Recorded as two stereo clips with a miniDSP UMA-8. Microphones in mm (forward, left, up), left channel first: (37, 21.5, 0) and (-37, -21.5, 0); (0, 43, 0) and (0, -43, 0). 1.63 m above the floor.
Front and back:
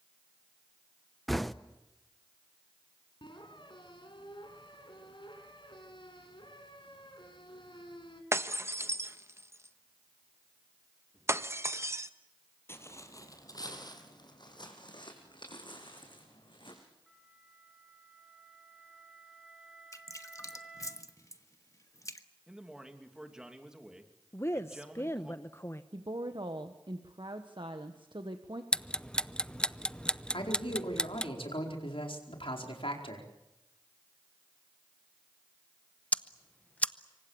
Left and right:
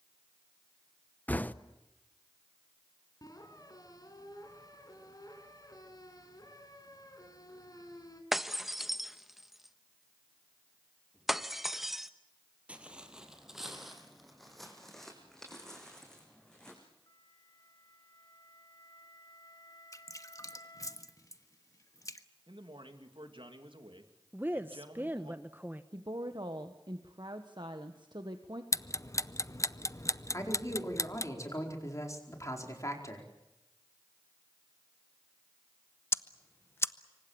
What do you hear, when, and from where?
1.3 s knocking: 115° left, 0.6 m
3.2 s a squeak: 50° left, 4 m
8.3 s breaking glass: 175° right, 0.9 m
12.7 s footsteps: 20° right, 2 m; by 16.8 s 10° left, 7 m
17.1 s a flute: 130° left, 3.5 m
19.9 s dripping: 60° left, 1.2 m
22.5 s a man speaking: 65° right, 3 m
24.3 s a woman speaking: 25° right, 0.9 m
25.9 s a woman speaking: 125° right, 1.5 m
28.7 s ticking: 105° left, 0.6 m
30.3 s a man speaking: 35° left, 4.5 m
36.1 s ticking: 85° left, 0.7 m